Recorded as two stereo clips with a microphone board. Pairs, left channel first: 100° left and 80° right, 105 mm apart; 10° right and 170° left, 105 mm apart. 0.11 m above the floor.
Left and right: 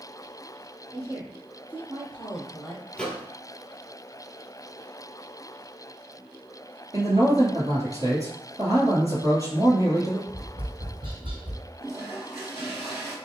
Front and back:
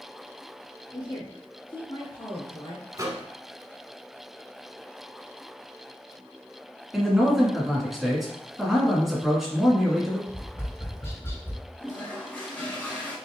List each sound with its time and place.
0.9 s a woman speaking: 50° right, 1.8 m; by 2.8 s 15° left, 2.5 m
2.9 s a microwave: 170° left, 0.9 m
6.9 s a man speaking: 105° right, 1.5 m
10.3 s tapping: 70° right, 1.7 m
11.8 s a toilet flushing: 55° right, 1.7 m